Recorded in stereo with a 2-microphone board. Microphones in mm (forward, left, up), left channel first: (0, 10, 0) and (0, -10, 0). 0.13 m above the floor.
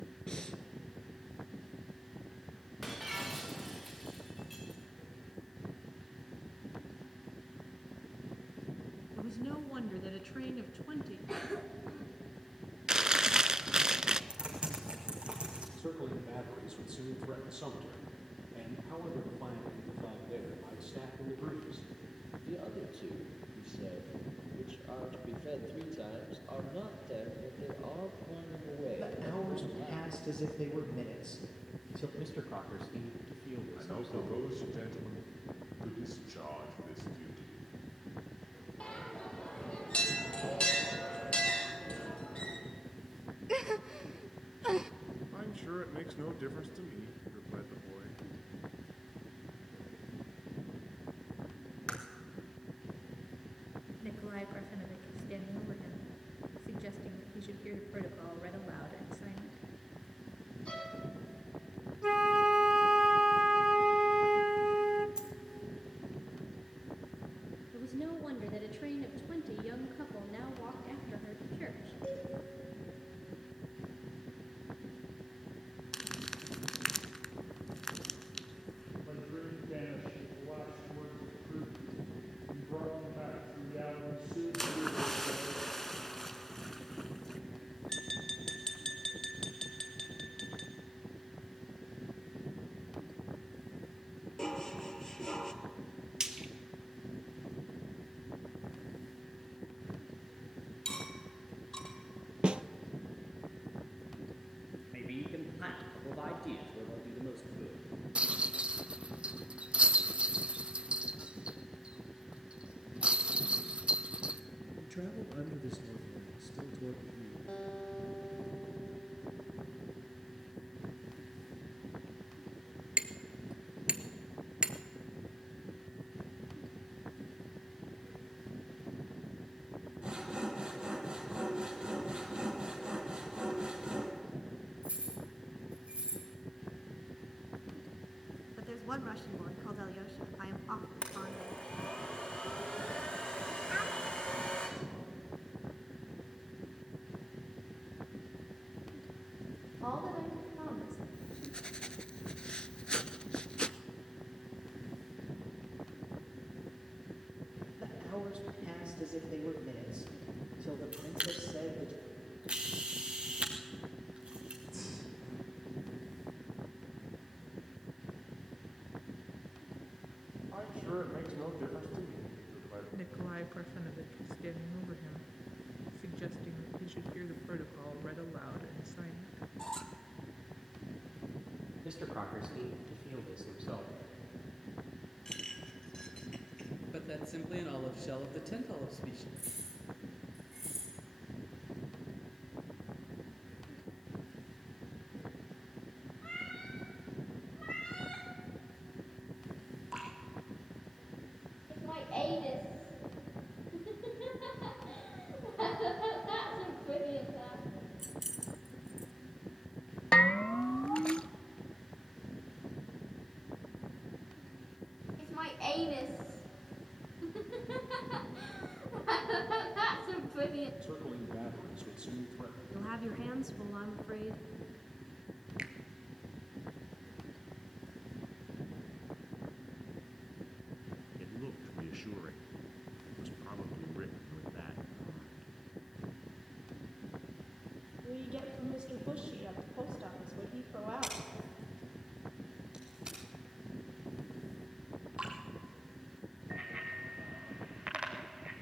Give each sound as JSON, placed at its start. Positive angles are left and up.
{"t": 0.3, "sound": "breathing", "side_deg": 40, "distance_m": 1.3}
{"t": 2.8, "sound": "breaking glass", "side_deg": 5, "distance_m": 6.0}
{"t": 9.2, "sound": "a woman speaking", "side_deg": 20, "distance_m": 1.2}
{"t": 11.3, "sound": "a cough", "side_deg": 20, "distance_m": 1.1}
{"t": 12.9, "sound": "chewing", "side_deg": -40, "distance_m": 0.7}
{"t": 14.3, "sound": "typing on a keyboard", "side_deg": -75, "distance_m": 4.5}
{"t": 15.8, "sound": "a man speaking", "side_deg": -45, "distance_m": 5.5}
{"t": 22.4, "sound": "a man speaking", "side_deg": -40, "distance_m": 3.0}
{"t": 29.0, "sound": "a man speaking", "side_deg": 45, "distance_m": 5.0}
{"t": 32.2, "sound": "a man speaking", "side_deg": -20, "distance_m": 2.5}
{"t": 33.7, "sound": "a man speaking", "side_deg": 10, "distance_m": 4.5}
{"t": 38.8, "sound": "a bell", "side_deg": 70, "distance_m": 3.5}
{"t": 43.5, "sound": "a gasp", "side_deg": -35, "distance_m": 0.5}
{"t": 45.3, "sound": "a man speaking", "side_deg": -35, "distance_m": 1.5}
{"t": 51.9, "sound": "a crack", "side_deg": 70, "distance_m": 3.0}
{"t": 54.0, "sound": "a woman speaking", "side_deg": -25, "distance_m": 2.5}
{"t": 60.6, "sound": "a violin", "side_deg": 70, "distance_m": 7.0}
{"t": 62.0, "sound": "a flute", "side_deg": -30, "distance_m": 0.9}
{"t": 65.2, "sound": "a dropped coin", "side_deg": -45, "distance_m": 1.3}
{"t": 67.7, "sound": "a woman speaking", "side_deg": 0, "distance_m": 2.0}
{"t": 72.0, "sound": "a cowbell", "side_deg": 75, "distance_m": 8.5}
{"t": 75.9, "sound": "crumpling", "side_deg": 20, "distance_m": 0.7}
{"t": 79.0, "sound": "a man speaking", "side_deg": -40, "distance_m": 5.0}
{"t": 84.5, "sound": "a splash", "side_deg": 20, "distance_m": 1.8}
{"t": 87.9, "sound": "tapping", "side_deg": 30, "distance_m": 2.5}
{"t": 94.4, "sound": "dishes clattering", "side_deg": 30, "distance_m": 1.6}
{"t": 96.2, "sound": "frying", "side_deg": -35, "distance_m": 1.8}
{"t": 100.8, "sound": "cutlery clinking", "side_deg": 40, "distance_m": 2.5}
{"t": 102.4, "sound": "a snare drum", "side_deg": -60, "distance_m": 0.8}
{"t": 104.9, "sound": "a man speaking", "side_deg": 10, "distance_m": 2.5}
{"t": 108.2, "sound": "a rattle", "side_deg": -80, "distance_m": 0.9}
{"t": 114.8, "sound": "a man speaking", "side_deg": 5, "distance_m": 1.6}
{"t": 117.5, "sound": "a guitar", "side_deg": 75, "distance_m": 1.2}
{"t": 123.0, "sound": "hammering", "side_deg": -55, "distance_m": 1.4}
{"t": 130.0, "sound": "sawing", "side_deg": -55, "distance_m": 4.0}
{"t": 134.8, "sound": "keys jangling", "side_deg": -75, "distance_m": 4.0}
{"t": 138.6, "sound": "a woman speaking", "side_deg": -10, "distance_m": 1.2}
{"t": 141.0, "sound": "a blender", "side_deg": 65, "distance_m": 4.0}
{"t": 143.7, "sound": "a child speaking", "side_deg": -5, "distance_m": 1.3}
{"t": 149.8, "sound": "a woman speaking", "side_deg": -20, "distance_m": 6.0}
{"t": 151.1, "sound": "writing", "side_deg": 55, "distance_m": 0.5}
{"t": 157.8, "sound": "a man speaking", "side_deg": -70, "distance_m": 6.0}
{"t": 160.9, "sound": "a camera shutter", "side_deg": -85, "distance_m": 3.5}
{"t": 164.7, "sound": "breathing", "side_deg": -10, "distance_m": 3.0}
{"t": 170.5, "sound": "a man speaking", "side_deg": -70, "distance_m": 5.0}
{"t": 172.9, "sound": "a woman speaking", "side_deg": -35, "distance_m": 1.4}
{"t": 179.6, "sound": "a squeak", "side_deg": 35, "distance_m": 1.5}
{"t": 181.8, "sound": "a man speaking", "side_deg": -55, "distance_m": 5.5}
{"t": 185.2, "sound": "a clink", "side_deg": 35, "distance_m": 2.0}
{"t": 186.9, "sound": "a man speaking", "side_deg": 20, "distance_m": 2.5}
{"t": 189.4, "sound": "keys jangling", "side_deg": -15, "distance_m": 8.0}
{"t": 196.2, "sound": "a cat meowing", "side_deg": 60, "distance_m": 8.0}
{"t": 199.9, "sound": "dripping", "side_deg": -20, "distance_m": 6.5}
{"t": 201.7, "sound": "laughter", "side_deg": 60, "distance_m": 3.5}
{"t": 208.0, "sound": "keys jangling", "side_deg": -20, "distance_m": 0.8}
{"t": 210.1, "sound": "a bell", "side_deg": 60, "distance_m": 0.6}
{"t": 215.2, "sound": "laughter", "side_deg": 20, "distance_m": 1.1}
{"t": 220.8, "sound": "a man speaking", "side_deg": -60, "distance_m": 5.0}
{"t": 222.7, "sound": "a woman speaking", "side_deg": -25, "distance_m": 1.2}
{"t": 225.6, "sound": "a finger snap", "side_deg": -55, "distance_m": 1.6}
{"t": 231.2, "sound": "a man speaking", "side_deg": -20, "distance_m": 1.1}
{"t": 238.0, "sound": "a woman speaking", "side_deg": -70, "distance_m": 4.5}
{"t": 241.0, "sound": "scissors", "side_deg": -45, "distance_m": 8.5}
{"t": 245.2, "sound": "dripping", "side_deg": -60, "distance_m": 7.0}
{"t": 246.5, "sound": "a bicycle bell", "side_deg": -75, "distance_m": 4.0}